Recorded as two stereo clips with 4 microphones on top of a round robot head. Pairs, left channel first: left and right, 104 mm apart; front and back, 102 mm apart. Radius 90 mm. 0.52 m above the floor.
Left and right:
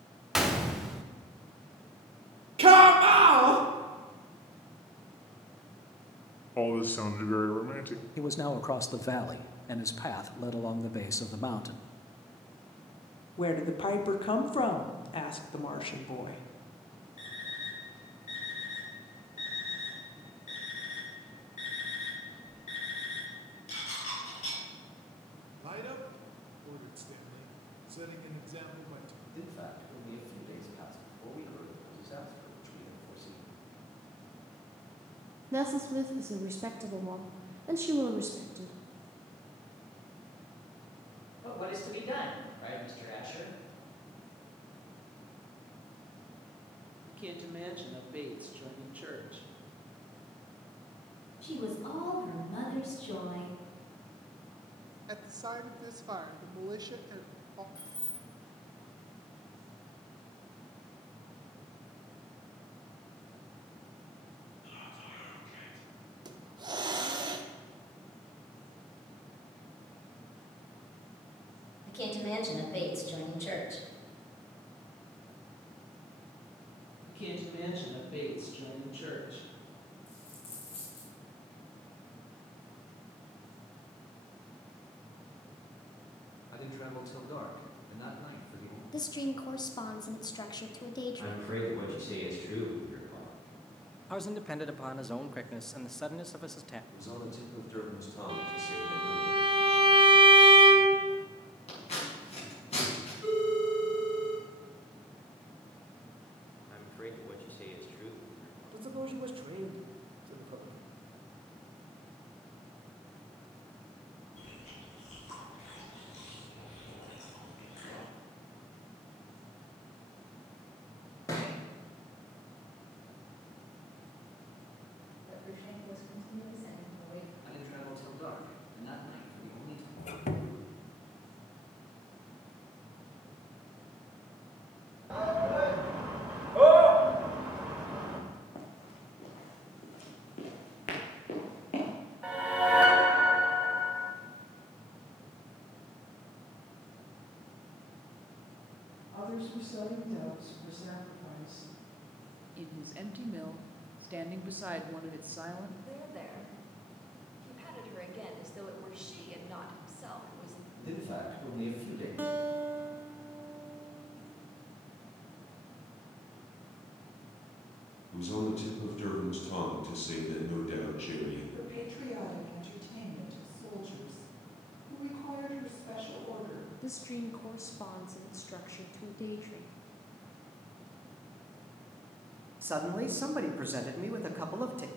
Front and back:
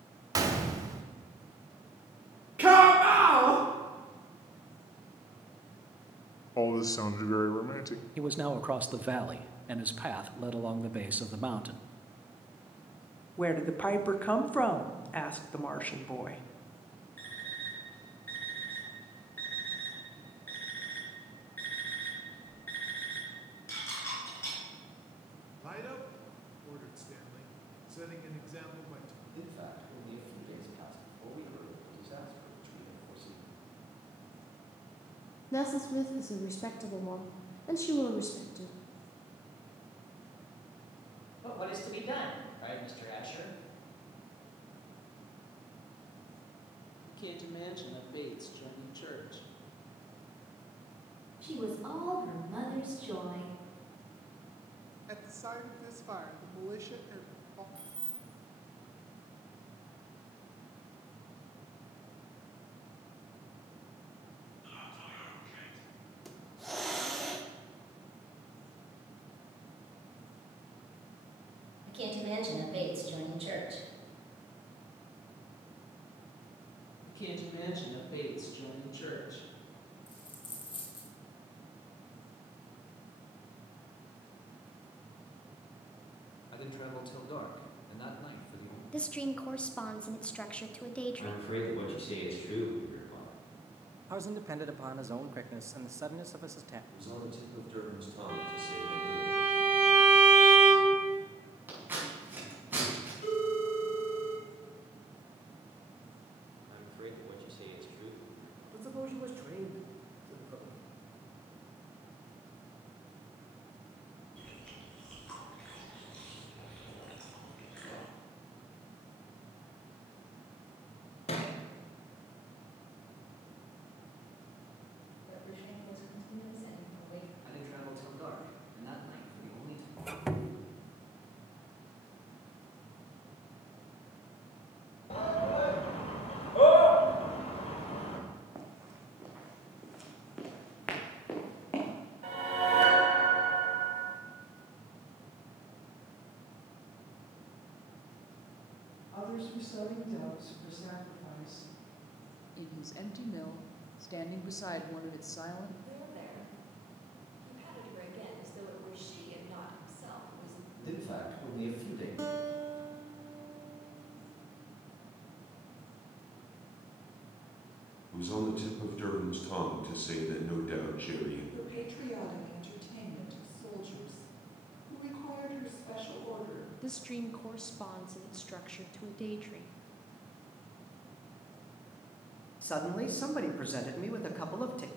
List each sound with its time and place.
0.3 s a gunshot: 175° right, 1.4 m
2.6 s a shout: 105° right, 1.4 m
6.6 s a man speaking: 30° left, 0.7 m
8.2 s a man speaking: 115° left, 0.7 m
13.4 s a woman speaking: 70° left, 1.1 m
17.2 s an alarm clock: 70° left, 5.5 m
23.7 s dishes clattering: 65° left, 5 m
25.6 s a man speaking: 100° right, 1.3 m
29.2 s a man speaking: 145° left, 3.5 m
35.5 s a woman speaking: 45° right, 0.8 m
41.4 s a man speaking: 40° left, 3.5 m
47.1 s a woman speaking: 20° right, 1.4 m
51.4 s a woman speaking: 100° left, 5.5 m
55.1 s a woman speaking: 125° right, 1.0 m
57.8 s keys jangling: 145° left, 4 m
64.6 s whispering: 80° left, 6 m
66.2 s a hiss: 90° right, 1.1 m
71.9 s a woman speaking: 155° left, 3.5 m
77.0 s a woman speaking: 55° left, 6 m
80.1 s a dropped coin: 40° left, 2.0 m
86.5 s a man speaking: 35° left, 2 m
88.9 s a woman speaking: 75° left, 1.1 m
91.2 s a man speaking: 25° left, 4 m
94.1 s a man speaking: 170° left, 0.7 m
96.9 s a man speaking: 150° left, 4 m
98.3 s a violin: 110° right, 1.8 m
101.7 s scissors: 105° left, 5.5 m
103.2 s a phone ringing: 5° right, 3.5 m
106.7 s a man speaking: 160° left, 2 m
108.7 s a man speaking: 115° right, 1.7 m
114.4 s chewing: 80° left, 4.5 m
121.3 s a thud: 20° left, 1.5 m
125.3 s a woman speaking: 25° left, 4 m
127.4 s a man speaking: 115° left, 5.5 m
130.0 s a squeak: 90° left, 0.8 m
135.1 s a shout: 10° right, 2.5 m
138.6 s running footsteps: 120° left, 2 m; by 141.9 s 65° left, 3 m
142.2 s a whoosh: 170° right, 3 m
149.1 s a woman speaking: 40° left, 5 m
152.6 s a woman speaking: 25° right, 0.9 m
155.8 s a woman speaking: 175° right, 3 m
160.8 s a man speaking: 45° left, 5 m
162.2 s a guitar: 145° right, 1.1 m
168.1 s a man speaking: 70° left, 3 m
171.5 s a woman speaking: 40° left, 4 m
176.8 s a woman speaking: 75° left, 0.8 m
182.6 s a man speaking: 55° right, 1.4 m